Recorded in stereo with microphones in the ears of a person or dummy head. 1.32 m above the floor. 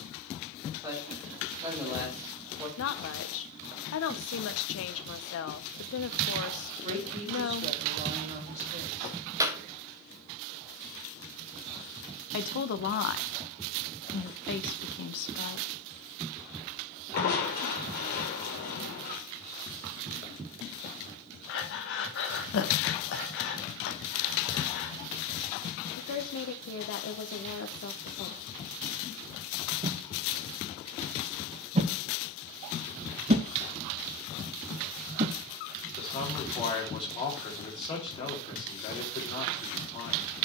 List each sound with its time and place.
0.8 s a man speaking: 15° right (ahead or behind), 5 m
2.8 s a woman speaking: 75° left (ahead or behind), 0.8 m
6.8 s a woman speaking: 40° right (ahead or behind), 2.5 m
9.4 s a clap: 20° right (ahead or behind), 0.7 m
12.3 s a woman speaking: 60° left (ahead or behind), 0.8 m
17.1 s crushing: 50° left (ahead or behind), 3 m
21.5 s breathing: 70° left (ahead or behind), 1.1 m
26.0 s a woman speaking: 70° left (ahead or behind), 0.8 m
29.8 s a whoosh: 35° right (ahead or behind), 0.5 m
36.0 s a man speaking: 30° left (ahead or behind), 2.5 m